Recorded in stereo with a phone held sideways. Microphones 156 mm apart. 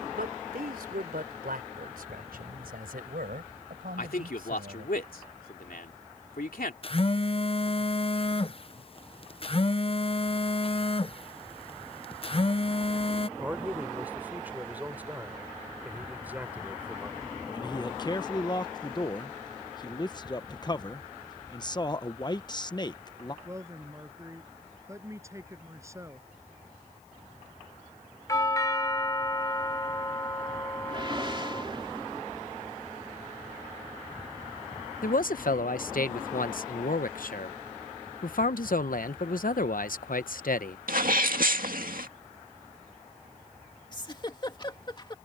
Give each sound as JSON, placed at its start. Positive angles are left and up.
{"t": 0.1, "sound": "a man speaking", "side_deg": -85}
{"t": 4.0, "sound": "a man speaking", "side_deg": 85}
{"t": 6.8, "sound": "a phone buzzing", "side_deg": 40}
{"t": 13.4, "sound": "a man speaking", "side_deg": -10}
{"t": 17.5, "sound": "a man speaking", "side_deg": 30}
{"t": 23.4, "sound": "a man speaking", "side_deg": -20}
{"t": 28.3, "sound": "a doorbell", "side_deg": 25}
{"t": 30.9, "sound": "a whoosh", "side_deg": -35}
{"t": 35.0, "sound": "a man speaking", "side_deg": 75}
{"t": 40.9, "sound": "a sneeze", "side_deg": -75}
{"t": 43.9, "sound": "a giggle", "side_deg": 30}